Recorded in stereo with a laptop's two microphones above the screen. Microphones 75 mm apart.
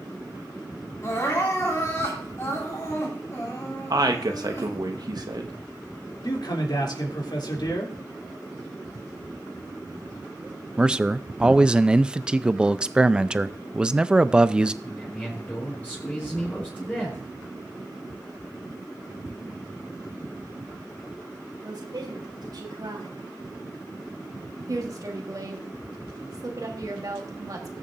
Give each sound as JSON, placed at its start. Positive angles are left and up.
{"t": 1.0, "sound": "crying", "side_deg": 35, "distance_m": 2.5}
{"t": 3.9, "sound": "a woman speaking", "side_deg": -60, "distance_m": 1.2}
{"t": 6.2, "sound": "a man speaking", "side_deg": 70, "distance_m": 3.0}
{"t": 10.8, "sound": "a man speaking", "side_deg": -10, "distance_m": 0.5}
{"t": 14.8, "sound": "a man speaking", "side_deg": 25, "distance_m": 3.5}
{"t": 21.6, "sound": "a woman speaking", "side_deg": -70, "distance_m": 3.5}
{"t": 24.7, "sound": "a woman speaking", "side_deg": -55, "distance_m": 1.4}